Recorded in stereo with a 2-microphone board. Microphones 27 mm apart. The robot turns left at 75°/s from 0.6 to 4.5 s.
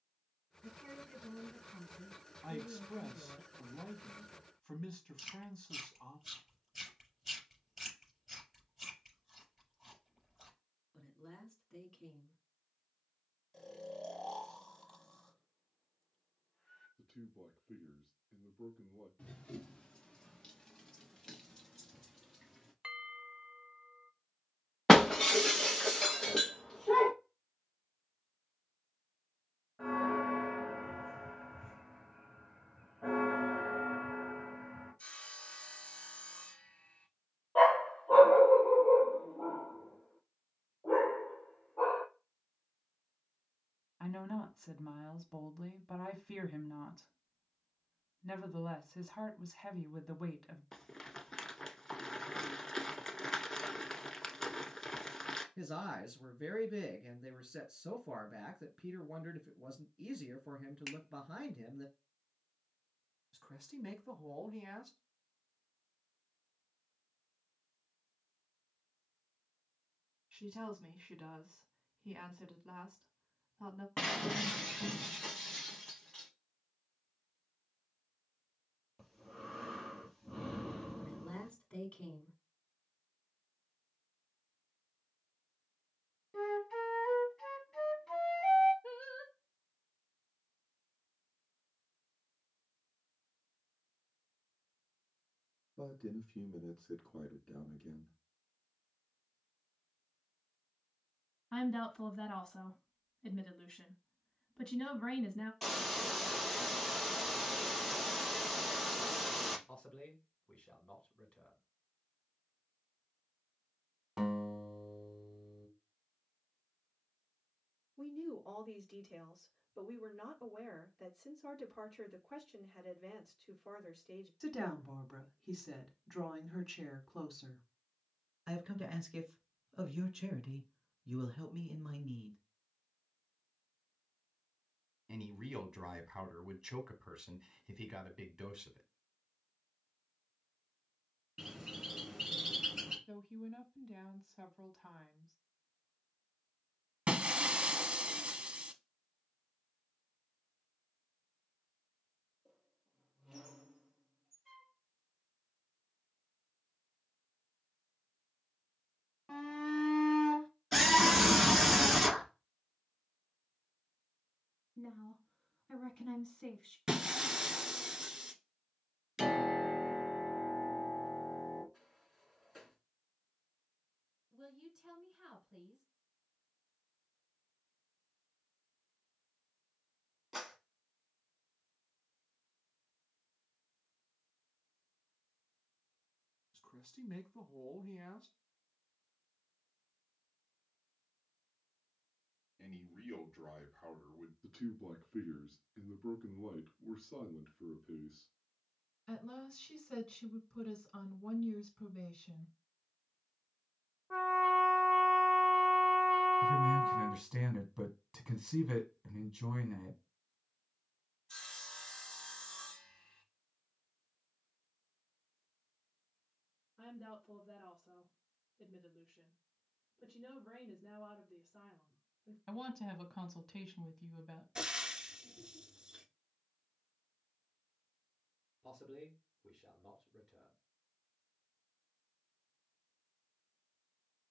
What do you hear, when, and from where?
0.6 s a woman speaking: 100° right, 2 m; by 3.4 s 50° left, 2 m
2.4 s a man speaking: 25° right (ahead or behind), 1.4 m; by 6.2 s 25° left (ahead or behind), 1.4 m
5.2 s chewing: centre (ahead or behind), 4.5 m
10.9 s a woman speaking: 15° left (ahead or behind), 2.5 m
13.5 s snoring: 20° left (ahead or behind), 1.3 m
17.0 s a man speaking: 10° left (ahead or behind), 3.5 m
19.2 s running footsteps: 50° left (ahead or behind), 1.5 m; by 22.7 s 5° left (ahead or behind), 2.5 m
22.8 s a bell: 30° right (ahead or behind), 0.5 m
24.9 s breaking glass: 20° left (ahead or behind), 1.5 m
29.8 s a bell: 15° left (ahead or behind), 4.5 m
35.0 s sawing: 60° left (ahead or behind), 0.7 m
37.5 s a dog barking: 50° left (ahead or behind), 1.7 m
44.0 s a woman speaking: 10° left (ahead or behind), 1.2 m
50.7 s a rattle: 15° left (ahead or behind), 0.8 m
55.6 s a man speaking: 20° right (ahead or behind), 3 m
60.9 s a finger snap: centre (ahead or behind), 1.2 m
63.3 s a man speaking: centre (ahead or behind), 1.1 m
70.3 s a woman speaking: 30° right (ahead or behind), 1.5 m
74.0 s breaking glass: 30° left (ahead or behind), 2.5 m
79.0 s breathing: 15° left (ahead or behind), 2.5 m
81.0 s a woman speaking: 45° left (ahead or behind), 1.8 m
86.3 s a flute: 20° left (ahead or behind), 0.9 m
88.8 s singing: 80° left, 1.2 m
95.8 s a man speaking: 15° left (ahead or behind), 2.5 m
101.5 s a woman speaking: 25° left (ahead or behind), 1.9 m
105.6 s a hiss: 10° left (ahead or behind), 3.5 m
109.7 s a man speaking: 45° left (ahead or behind), 1.8 m
114.2 s a guitar: 20° right (ahead or behind), 1.5 m
118.0 s a woman speaking: 5° left (ahead or behind), 3.5 m
124.4 s a woman speaking: 5° right (ahead or behind), 1.2 m
128.5 s a man speaking: 15° right (ahead or behind), 1.9 m
135.1 s a man speaking: 25° right (ahead or behind), 1.2 m
141.4 s a bird: 15° right (ahead or behind), 3 m
143.1 s a woman speaking: 5° right (ahead or behind), 1.0 m
147.1 s breaking glass: 50° right (ahead or behind), 0.6 m
152.4 s a squeak: 15° right (ahead or behind), 4 m
154.4 s a flute: centre (ahead or behind), 4 m
159.3 s a shout: 25° left (ahead or behind), 1.0 m
160.7 s a scream: 5° left (ahead or behind), 2.5 m
164.8 s a woman speaking: 25° left (ahead or behind), 3 m
166.9 s breaking glass: 20° right (ahead or behind), 1.2 m
169.2 s a piano: 15° right (ahead or behind), 3 m
171.7 s a sliding door: 5° left (ahead or behind), 2.5 m
174.3 s a woman speaking: 15° right (ahead or behind), 2.5 m
180.3 s a clap: 5° right (ahead or behind), 1.9 m
186.5 s a man speaking: 30° left (ahead or behind), 1.5 m
192.6 s a man speaking: 5° left (ahead or behind), 4 m
194.4 s a man speaking: 15° left (ahead or behind), 2.5 m
199.1 s a woman speaking: 30° left (ahead or behind), 2.5 m
204.1 s a trumpet: 15° right (ahead or behind), 2 m
206.4 s a man speaking: 20° right (ahead or behind), 1.8 m
211.3 s sawing: 30° left (ahead or behind), 1.3 m
216.8 s a woman speaking: 5° right (ahead or behind), 3 m
222.5 s a woman speaking: 10° left (ahead or behind), 1.1 m
224.6 s frying: 30° right (ahead or behind), 0.9 m
228.6 s a man speaking: centre (ahead or behind), 2.5 m